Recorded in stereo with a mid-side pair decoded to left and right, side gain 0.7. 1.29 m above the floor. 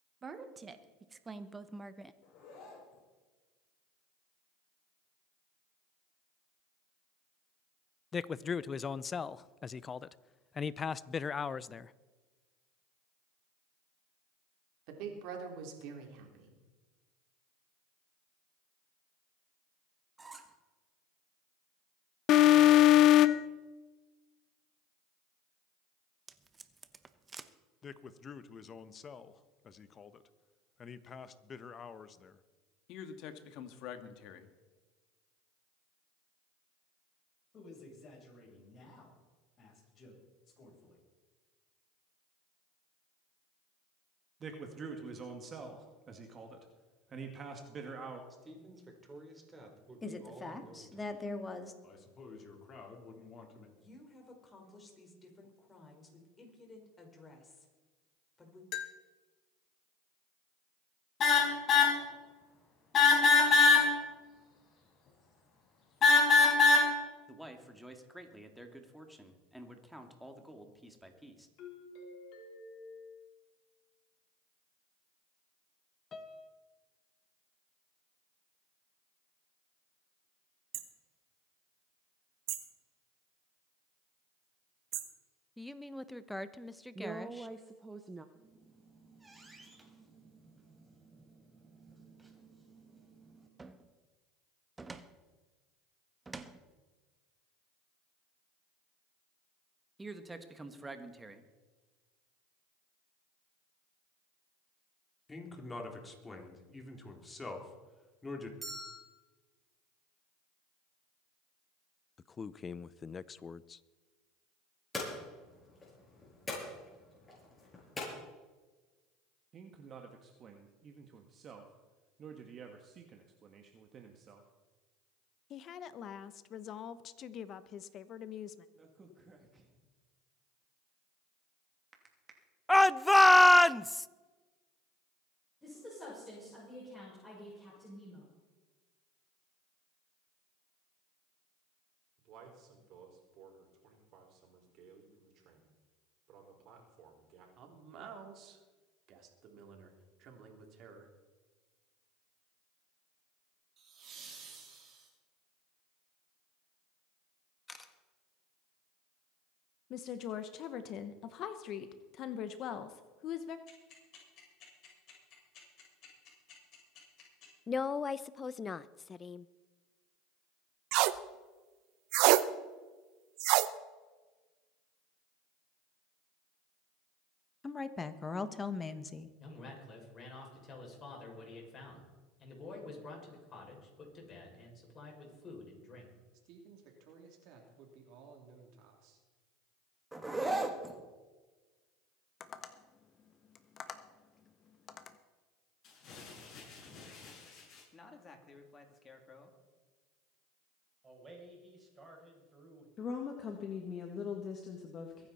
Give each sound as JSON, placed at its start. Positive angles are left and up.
{"t": 0.2, "sound": "a woman speaking", "azimuth_deg": -30, "distance_m": 1.8}
{"t": 2.2, "sound": "a zipper", "azimuth_deg": 65, "distance_m": 8.5}
{"t": 8.1, "sound": "a man speaking", "azimuth_deg": 25, "distance_m": 0.6}
{"t": 14.9, "sound": "a woman speaking", "azimuth_deg": -65, "distance_m": 3.5}
{"t": 20.2, "sound": "a squeak", "azimuth_deg": -15, "distance_m": 1.7}
{"t": 22.3, "sound": "an alarm", "azimuth_deg": 50, "distance_m": 0.6}
{"t": 26.3, "sound": "tape being pulled", "azimuth_deg": -20, "distance_m": 0.9}
{"t": 27.8, "sound": "a man speaking", "azimuth_deg": 30, "distance_m": 1.1}
{"t": 32.9, "sound": "a man speaking", "azimuth_deg": 60, "distance_m": 1.8}
{"t": 37.5, "sound": "a man speaking", "azimuth_deg": 40, "distance_m": 8.5}
{"t": 44.4, "sound": "a man speaking", "azimuth_deg": -35, "distance_m": 2.0}
{"t": 48.3, "sound": "a man speaking", "azimuth_deg": -15, "distance_m": 4.0}
{"t": 50.0, "sound": "a woman speaking", "azimuth_deg": 15, "distance_m": 2.0}
{"t": 51.8, "sound": "a man speaking", "azimuth_deg": 35, "distance_m": 4.0}
{"t": 53.8, "sound": "a woman speaking", "azimuth_deg": 20, "distance_m": 4.5}
{"t": 58.7, "sound": "a bell", "azimuth_deg": 60, "distance_m": 1.6}
{"t": 61.2, "sound": "a car horn", "azimuth_deg": 40, "distance_m": 5.0}
{"t": 67.3, "sound": "a man speaking", "azimuth_deg": 0, "distance_m": 2.5}
{"t": 71.6, "sound": "a doorbell", "azimuth_deg": 60, "distance_m": 4.0}
{"t": 76.1, "sound": "a piano", "azimuth_deg": 30, "distance_m": 1.4}
{"t": 80.7, "sound": "hammering", "azimuth_deg": -60, "distance_m": 1.6}
{"t": 85.6, "sound": "a woman speaking", "azimuth_deg": 5, "distance_m": 0.9}
{"t": 87.0, "sound": "a woman speaking", "azimuth_deg": -15, "distance_m": 0.9}
{"t": 88.3, "sound": "a squeak", "azimuth_deg": -10, "distance_m": 3.0}
{"t": 93.6, "sound": "a cupboard door", "azimuth_deg": -15, "distance_m": 1.1}
{"t": 100.0, "sound": "a man speaking", "azimuth_deg": -15, "distance_m": 1.7}
{"t": 105.3, "sound": "a man speaking", "azimuth_deg": 15, "distance_m": 3.0}
{"t": 108.6, "sound": "a bell", "azimuth_deg": -15, "distance_m": 6.5}
{"t": 112.2, "sound": "a man speaking", "azimuth_deg": 25, "distance_m": 0.6}
{"t": 114.9, "sound": "hammering", "azimuth_deg": 20, "distance_m": 8.0}
{"t": 119.5, "sound": "a man speaking", "azimuth_deg": -40, "distance_m": 1.6}
{"t": 125.5, "sound": "a woman speaking", "azimuth_deg": 45, "distance_m": 1.0}
{"t": 128.8, "sound": "a crack", "azimuth_deg": -25, "distance_m": 2.5}
{"t": 132.7, "sound": "a shout", "azimuth_deg": 5, "distance_m": 0.5}
{"t": 135.6, "sound": "a woman speaking", "azimuth_deg": 10, "distance_m": 6.5}
{"t": 142.2, "sound": "a man speaking", "azimuth_deg": -55, "distance_m": 5.0}
{"t": 147.6, "sound": "a man speaking", "azimuth_deg": -50, "distance_m": 3.0}
{"t": 153.8, "sound": "laughter", "azimuth_deg": -45, "distance_m": 2.5}
{"t": 157.7, "sound": "a camera shutter", "azimuth_deg": 10, "distance_m": 1.6}
{"t": 159.9, "sound": "a woman speaking", "azimuth_deg": 50, "distance_m": 1.1}
{"t": 163.7, "sound": "ticking", "azimuth_deg": 50, "distance_m": 6.5}
{"t": 167.7, "sound": "a woman speaking", "azimuth_deg": 25, "distance_m": 0.7}
{"t": 170.9, "sound": "tape being pulled", "azimuth_deg": -65, "distance_m": 0.7}
{"t": 177.6, "sound": "a woman speaking", "azimuth_deg": 20, "distance_m": 1.2}
{"t": 179.4, "sound": "a man speaking", "azimuth_deg": 35, "distance_m": 6.5}
{"t": 186.3, "sound": "a man speaking", "azimuth_deg": -65, "distance_m": 3.0}
{"t": 190.1, "sound": "a zipper", "azimuth_deg": -10, "distance_m": 2.0}
{"t": 192.4, "sound": "tapping", "azimuth_deg": 35, "distance_m": 1.3}
{"t": 195.8, "sound": "crumpling", "azimuth_deg": 45, "distance_m": 9.0}
{"t": 197.9, "sound": "a man speaking", "azimuth_deg": 25, "distance_m": 3.0}
{"t": 201.0, "sound": "a man speaking", "azimuth_deg": -20, "distance_m": 6.5}
{"t": 203.0, "sound": "a woman speaking", "azimuth_deg": 35, "distance_m": 1.8}